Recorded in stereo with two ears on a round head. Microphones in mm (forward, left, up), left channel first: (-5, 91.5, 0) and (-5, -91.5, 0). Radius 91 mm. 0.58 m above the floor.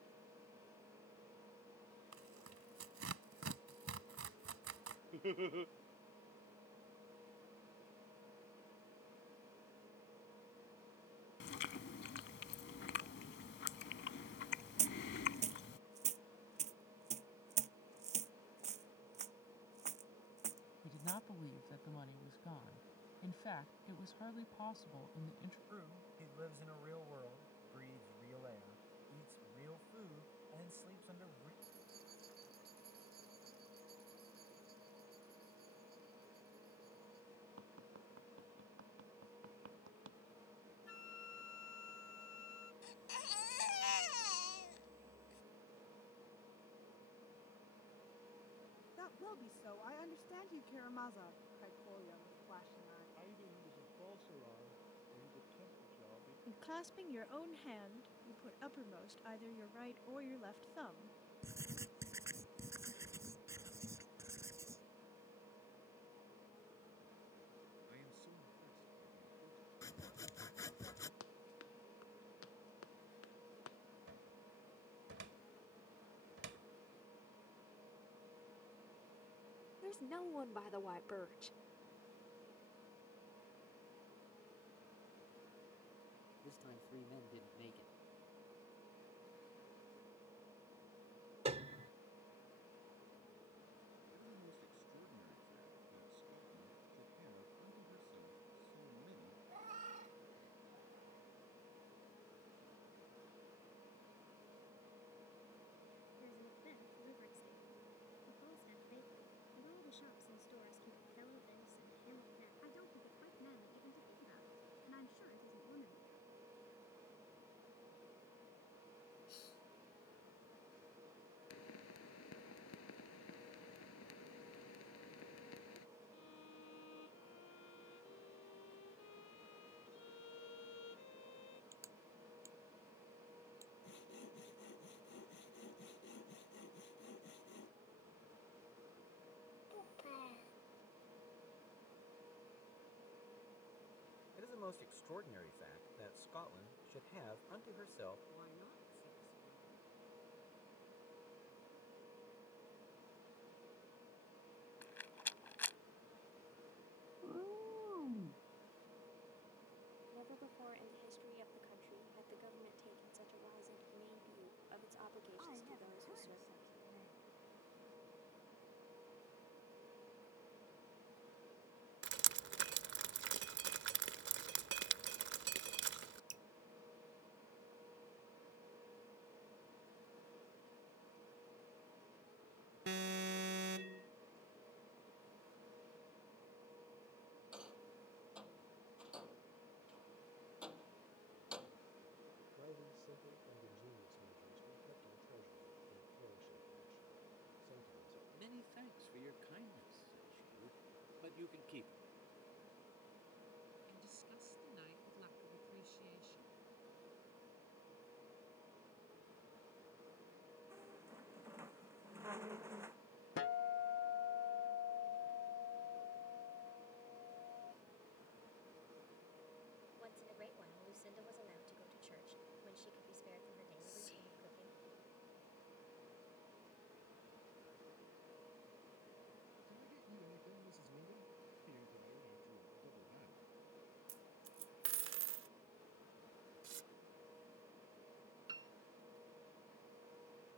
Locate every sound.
2.1 s tearing paper: 70° right (ahead or behind)
5.1 s laughter: 35° right (ahead or behind)
11.4 s chewing: 55° left (ahead or behind)
14.8 s a dropped coin: 35° right (ahead or behind)
20.8 s a woman speaking: 20° left (ahead or behind)
25.7 s a man speaking: 10° right (ahead or behind)
31.6 s keys jangling: 50° right (ahead or behind)
37.6 s tapping: 65° right (ahead or behind)
40.9 s a flute: 65° left (ahead or behind)
42.8 s a baby crying: 70° left (ahead or behind)
49.0 s a woman speaking: 20° left (ahead or behind)
53.2 s a man speaking: 5° right (ahead or behind)
56.5 s a woman speaking: centre (ahead or behind)
61.4 s writing: 15° right (ahead or behind)
67.9 s a man speaking: 50° right (ahead or behind)
69.8 s sawing: 15° left (ahead or behind)
71.2 s running footsteps: 75° left (ahead or behind); by 73.8 s 80° left
74.1 s a cupboard door: 60° right (ahead or behind)
79.8 s a woman speaking: 5° left (ahead or behind)
86.4 s a man speaking: 30° left (ahead or behind)
91.5 s a piano: 30° right (ahead or behind)
94.1 s a man speaking: 60° right (ahead or behind)
99.5 s a cat meowing: 35° right (ahead or behind)
106.2 s a woman speaking: 35° left (ahead or behind)
112.6 s a woman speaking: 65° left (ahead or behind)
119.3 s a hiss: 50° left (ahead or behind)
121.5 s a pop: 85° left
126.1 s a violin: 65° left (ahead or behind)
131.7 s crushing: 15° right (ahead or behind)
133.8 s sawing: 60° left (ahead or behind)
139.7 s a child speaking: 30° left (ahead or behind)
144.3 s a man speaking: 10° left (ahead or behind)
148.3 s a woman speaking: 50° left (ahead or behind)
154.8 s a rattle: 10° left (ahead or behind)
157.2 s a cat meowing: 15° right (ahead or behind)
160.1 s a woman speaking: 30° right (ahead or behind)
165.4 s a woman speaking: 15° right (ahead or behind)
172.0 s dripping: 60° right (ahead or behind)
176.3 s dripping: 40° right (ahead or behind)
182.9 s an alarm: 55° right (ahead or behind)
187.5 s a rattle: 5° right (ahead or behind)
192.6 s a man speaking: 30° right (ahead or behind)
198.3 s a man speaking: 40° right (ahead or behind)
203.9 s a woman speaking: 50° right (ahead or behind)
210.7 s a squeak: 15° right (ahead or behind)
213.4 s a guitar: 60° left (ahead or behind)
220.0 s a woman speaking: 5° right (ahead or behind)
223.8 s whispering: 75° left (ahead or behind)
229.7 s a man speaking: 50° right (ahead or behind)
234.1 s a dropped coin: 65° right (ahead or behind)
236.6 s tearing paper: 65° right (ahead or behind)
238.5 s a piano: 20° right (ahead or behind)